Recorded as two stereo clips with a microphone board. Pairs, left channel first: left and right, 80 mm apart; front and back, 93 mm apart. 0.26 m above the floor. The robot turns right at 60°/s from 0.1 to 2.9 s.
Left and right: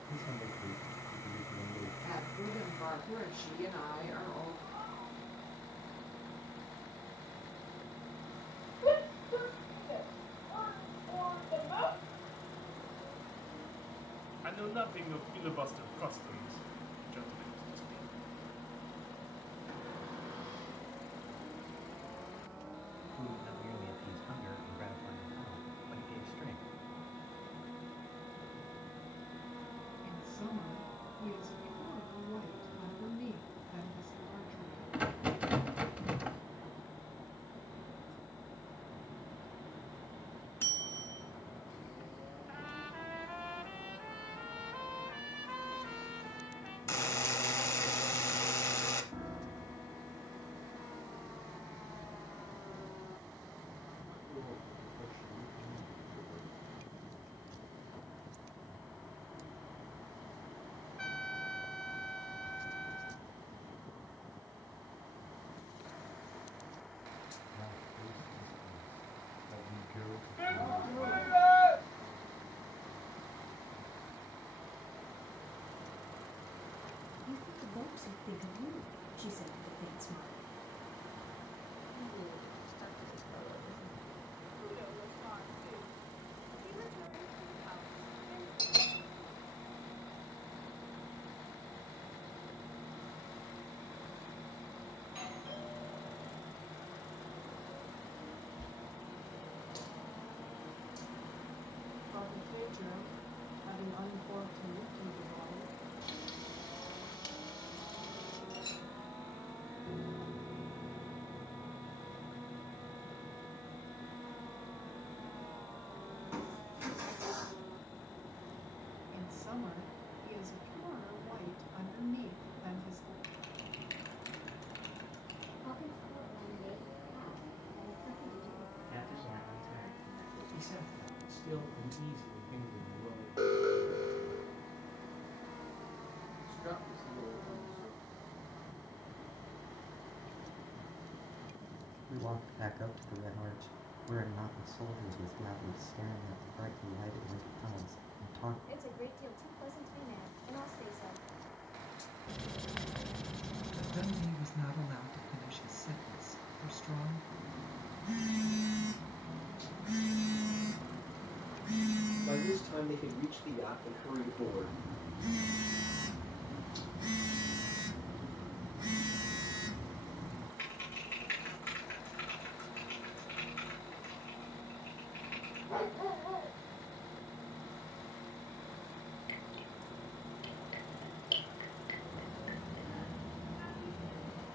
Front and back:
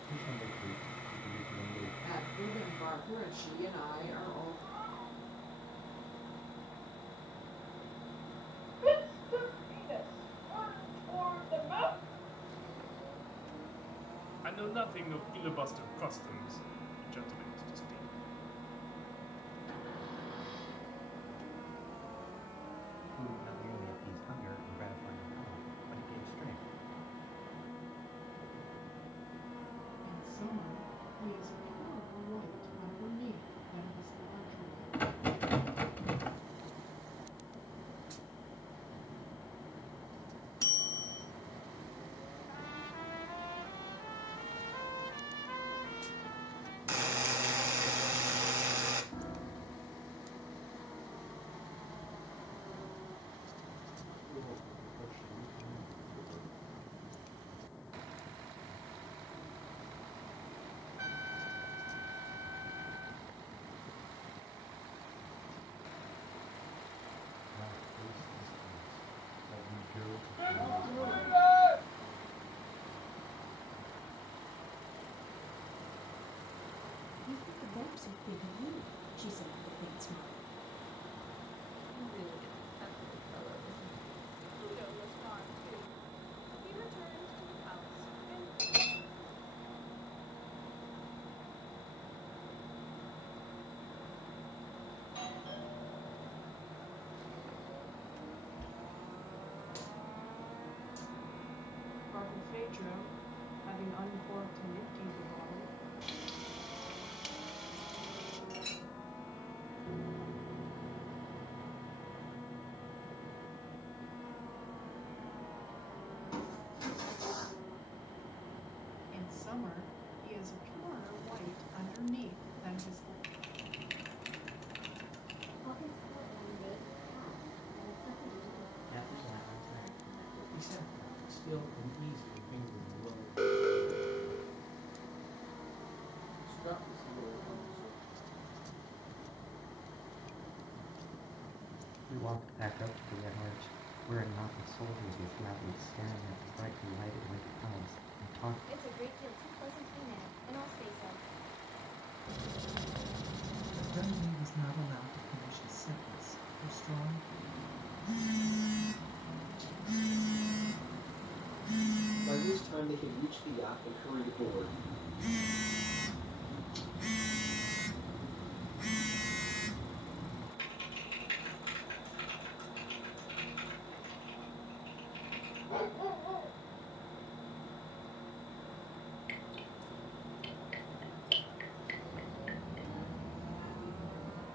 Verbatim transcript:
At Freedom Park, where she and I are all. I know nothing of filibuster customs, gentlemen to speak. Food not merely appeased hunger and gratified the palate, but it gave strength. In summer, he is pure white underneath than his larger one. You think the ropes are big of you, she said with a faint smile. Really distracted this fellow, isn't he? Pluto was fine too. He returned to the palace and Barkilphedro, having uncorked and emptied the bottle, in summer, he is a purer white underneath than his. Hawkins Portland made his pass, and it's nothing to do. After that, I'm tired tonight. He sat down, still uneasily fingering the robe. Strap this a little on, sir. We walked back up to the Red Arch, where a knot of soldiers was gathered staring at the brightly lighted winter palace and talking. It's a great deal too pleasant to be mad, and I'll say so. Dundee was not allowed to finish his sentence, for Strong. By this time they had reached the yacht and hurried aboard.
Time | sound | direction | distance
0.1 | a man speaking | 10° left | 0.9 m
2.0 | a woman speaking | 30° right | 3 m
4.6 | a cat meowing | 105° right | 1.8 m
8.8 | a shout | 110° left | 1.5 m
14.4 | a man speaking | 70° right | 1.1 m
19.7 | a cupboard door | 25° right | 5 m
23.2 | a man speaking | 30° right | 1.2 m
30.0 | a woman speaking | 10° left | 2.5 m
34.9 | a rattle | 45° right | 0.8 m
40.6 | a bell | 40° left | 1.6 m
42.5 | a trumpet | 25° right | 1.7 m
46.9 | a buzzer | 125° left | 1.0 m
49.1 | a piano | 45° right | 0.9 m
54.1 | a man speaking | 45° right | 2 m
61.0 | a trumpet | 165° left | 1.2 m
67.5 | a man speaking | 130° left | 1.3 m
70.4 | a shout | 25° left | 4 m
77.3 | a woman speaking | 40° right | 2 m
81.9 | a woman speaking | 95° left | 1.9 m
84.6 | a woman speaking | 115° right | 1.1 m
88.6 | a bell | 105° left | 0.7 m
95.0 | a doorbell | 10° right | 4.5 m
98.6 | a dropped coin | 60° left | 2 m
102.1 | a woman speaking | 75° right | 2 m
106.0 | frying | 95° left | 1.0 m
108.5 | a clink | 80° left | 2.5 m
109.9 | a piano | 75° right | 1.9 m
116.2 | crushing | 30° right | 2.5 m
119.1 | a woman speaking | 80° right | 1.4 m
123.2 | typing on a keyboard | 95° left | 1.6 m
125.6 | a woman speaking | 50° left | 3.5 m
128.9 | a man speaking | 45° right | 3.5 m
130.5 | a man speaking | 45° right | 2.5 m
133.4 | an alarm | 100° right | 2 m
136.4 | a man speaking | 20° right | 4 m
142.1 | a man speaking | 75° right | 1.4 m
148.7 | a woman speaking | 110° left | 1.2 m
152.3 | writing | 170° left | 0.7 m
153.8 | a woman speaking | 165° right | 1.3 m
157.3 | a phone buzzing | 30° right | 4 m
162.2 | a man speaking | 25° left | 5 m
164.5 | a phone buzzing | 85° right | 1.0 m
170.6 | typing on a keyboard | 25° left | 4.5 m
175.7 | a dog barking | 25° left | 5.5 m
179.3 | dripping | 75° left | 1.8 m
182.1 | a child speaking | 10° left | 2.5 m